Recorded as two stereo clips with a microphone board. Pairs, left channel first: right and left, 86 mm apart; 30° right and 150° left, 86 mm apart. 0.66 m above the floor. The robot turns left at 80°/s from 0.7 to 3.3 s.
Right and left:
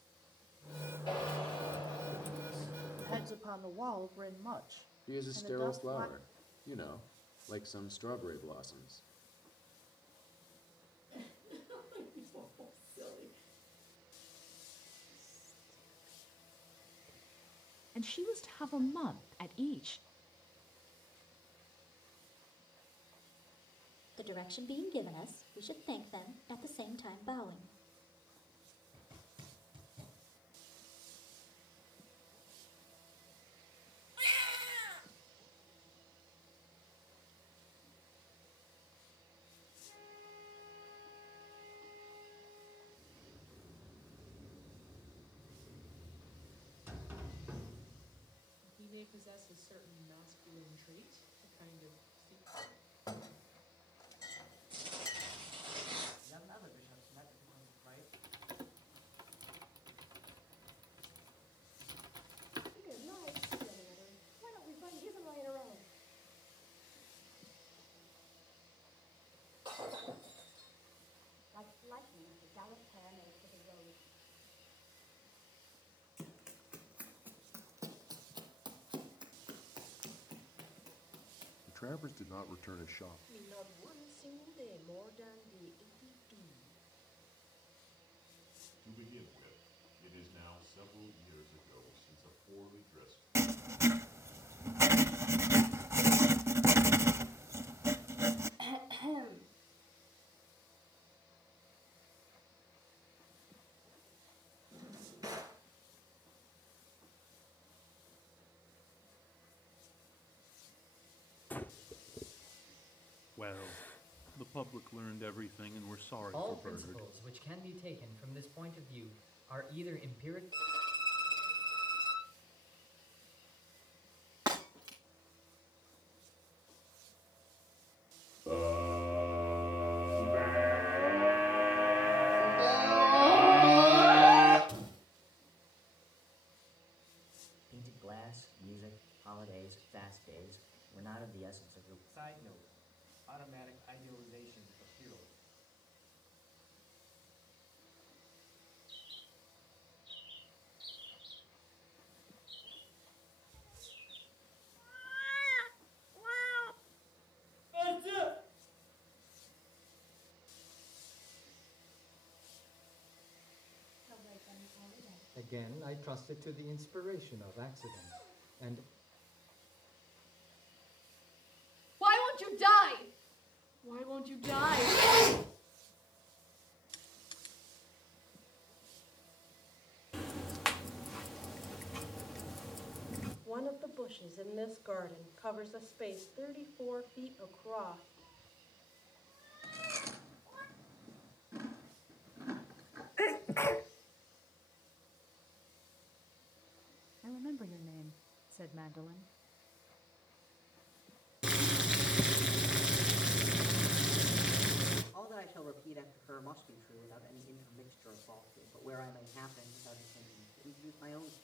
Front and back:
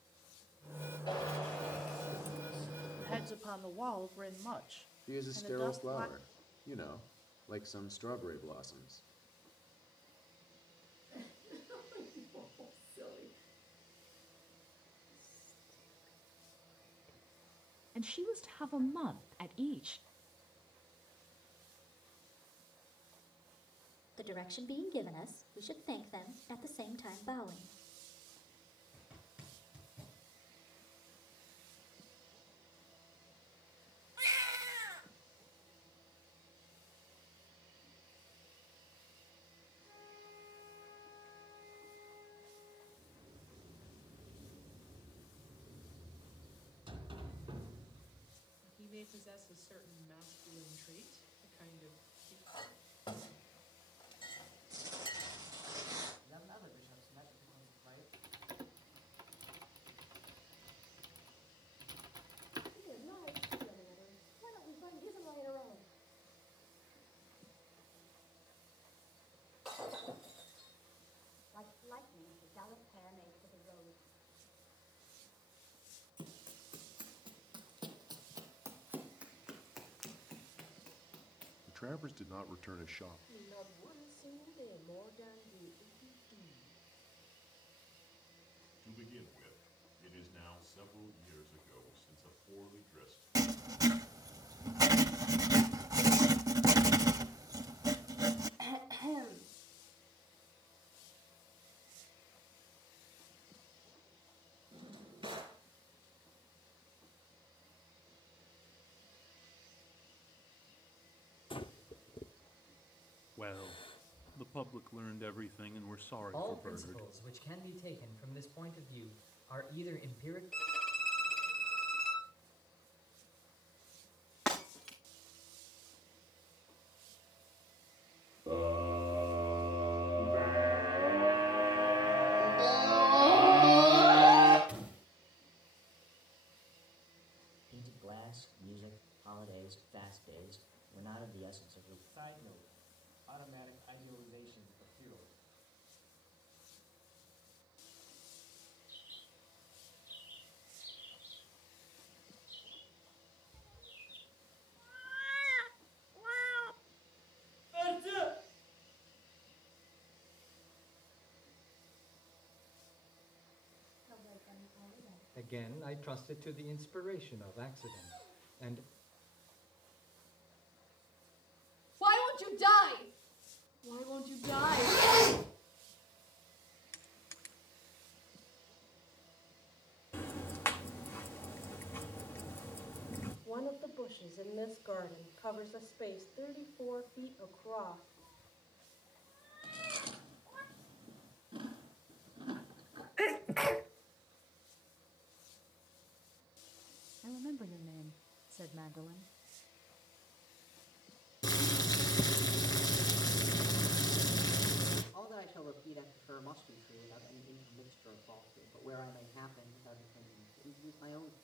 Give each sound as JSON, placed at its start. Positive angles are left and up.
{"t": 1.1, "sound": "a drill", "azimuth_deg": -65, "distance_m": 7.5}
{"t": 3.0, "sound": "a woman speaking", "azimuth_deg": 90, "distance_m": 1.0}
{"t": 5.1, "sound": "a man speaking", "azimuth_deg": -70, "distance_m": 1.3}
{"t": 11.1, "sound": "a giggle", "azimuth_deg": 90, "distance_m": 7.0}
{"t": 15.2, "sound": "whispering", "azimuth_deg": 45, "distance_m": 3.0}
{"t": 17.9, "sound": "a woman speaking", "azimuth_deg": -155, "distance_m": 0.5}
{"t": 24.2, "sound": "a woman speaking", "azimuth_deg": -65, "distance_m": 1.5}
{"t": 28.9, "sound": "a zipper", "azimuth_deg": 75, "distance_m": 8.0}
{"t": 34.2, "sound": "a baby crying", "azimuth_deg": 105, "distance_m": 1.6}
{"t": 39.9, "sound": "a flute", "azimuth_deg": 85, "distance_m": 10.0}
{"t": 43.0, "sound": "a sliding door", "azimuth_deg": 155, "distance_m": 3.0}
{"t": 48.6, "sound": "a woman speaking", "azimuth_deg": 65, "distance_m": 3.5}
{"t": 52.5, "sound": "a clink", "azimuth_deg": -45, "distance_m": 2.0}
{"t": 54.7, "sound": "tearing paper", "azimuth_deg": 100, "distance_m": 9.5}
{"t": 56.2, "sound": "a man speaking", "azimuth_deg": 120, "distance_m": 4.5}
{"t": 58.1, "sound": "typing on a keyboard", "azimuth_deg": 120, "distance_m": 0.8}
{"t": 62.8, "sound": "a woman speaking", "azimuth_deg": 20, "distance_m": 2.5}
{"t": 69.7, "sound": "breaking glass", "azimuth_deg": 60, "distance_m": 9.5}
{"t": 71.5, "sound": "a woman speaking", "azimuth_deg": 60, "distance_m": 2.5}
{"t": 76.2, "sound": "running footsteps", "azimuth_deg": 175, "distance_m": 2.5}
{"t": 81.7, "sound": "a man speaking", "azimuth_deg": -125, "distance_m": 0.8}
{"t": 83.3, "sound": "a woman speaking", "azimuth_deg": 5, "distance_m": 2.5}
{"t": 88.8, "sound": "a man speaking", "azimuth_deg": 60, "distance_m": 6.0}
{"t": 93.3, "sound": "writing", "azimuth_deg": 130, "distance_m": 0.6}
{"t": 98.6, "sound": "throat clearing", "azimuth_deg": 105, "distance_m": 1.7}
{"t": 104.7, "sound": "a drawer", "azimuth_deg": 135, "distance_m": 2.5}
{"t": 111.5, "sound": "breathing", "azimuth_deg": -20, "distance_m": 0.5}
{"t": 113.4, "sound": "a man speaking", "azimuth_deg": -65, "distance_m": 0.6}
{"t": 116.3, "sound": "a man speaking", "azimuth_deg": 20, "distance_m": 3.0}
{"t": 120.5, "sound": "a violin", "azimuth_deg": 55, "distance_m": 3.0}
{"t": 124.5, "sound": "breaking glass", "azimuth_deg": 55, "distance_m": 5.0}
{"t": 128.5, "sound": "a scream", "azimuth_deg": 155, "distance_m": 2.0}
{"t": 134.7, "sound": "a door slam", "azimuth_deg": 75, "distance_m": 3.0}
{"t": 137.7, "sound": "a man speaking", "azimuth_deg": 150, "distance_m": 2.5}
{"t": 142.1, "sound": "a man speaking", "azimuth_deg": 135, "distance_m": 3.5}
{"t": 148.9, "sound": "a bird", "azimuth_deg": 85, "distance_m": 4.0}
{"t": 153.5, "sound": "a cat meowing", "azimuth_deg": -150, "distance_m": 0.6}
{"t": 157.7, "sound": "a scream", "azimuth_deg": 70, "distance_m": 7.5}
{"t": 164.1, "sound": "a woman speaking", "azimuth_deg": 105, "distance_m": 9.0}
{"t": 165.3, "sound": "a man speaking", "azimuth_deg": 45, "distance_m": 2.0}
{"t": 167.8, "sound": "a cupboard door", "azimuth_deg": 145, "distance_m": 7.0}
{"t": 172.0, "sound": "a shout", "azimuth_deg": 0, "distance_m": 2.0}
{"t": 174.4, "sound": "a zipper", "azimuth_deg": 95, "distance_m": 8.0}
{"t": 176.9, "sound": "crushing", "azimuth_deg": -85, "distance_m": 1.5}
{"t": 180.1, "sound": "ticking", "azimuth_deg": -5, "distance_m": 1.3}
{"t": 183.4, "sound": "a woman speaking", "azimuth_deg": 10, "distance_m": 2.5}
{"t": 188.2, "sound": "a cat meowing", "azimuth_deg": 70, "distance_m": 10.0}
{"t": 189.6, "sound": "chewing", "azimuth_deg": 145, "distance_m": 3.5}
{"t": 193.2, "sound": "a sneeze", "azimuth_deg": -115, "distance_m": 0.7}
{"t": 197.2, "sound": "a woman speaking", "azimuth_deg": 140, "distance_m": 0.8}
{"t": 201.4, "sound": "boiling", "azimuth_deg": 10, "distance_m": 1.7}
{"t": 205.1, "sound": "a man speaking", "azimuth_deg": -35, "distance_m": 1.7}